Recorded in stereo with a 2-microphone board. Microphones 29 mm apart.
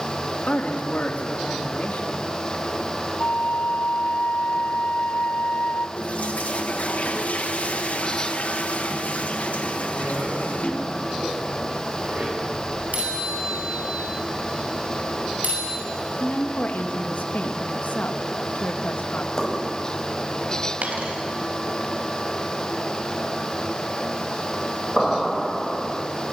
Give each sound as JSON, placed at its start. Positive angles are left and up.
{"t": 0.5, "sound": "a man speaking", "side_deg": 70, "distance_m": 3.0}
{"t": 3.2, "sound": "a flute", "side_deg": 75, "distance_m": 0.6}
{"t": 6.0, "sound": "a toilet flushing", "side_deg": 60, "distance_m": 2.0}
{"t": 10.0, "sound": "a bicycle bell", "side_deg": -65, "distance_m": 9.5}
{"t": 16.2, "sound": "a woman speaking", "side_deg": 75, "distance_m": 2.0}
{"t": 19.4, "sound": "a pop", "side_deg": 20, "distance_m": 7.5}
{"t": 20.8, "sound": "a dropped coin", "side_deg": -65, "distance_m": 3.5}
{"t": 25.0, "sound": "an explosion", "side_deg": 10, "distance_m": 3.5}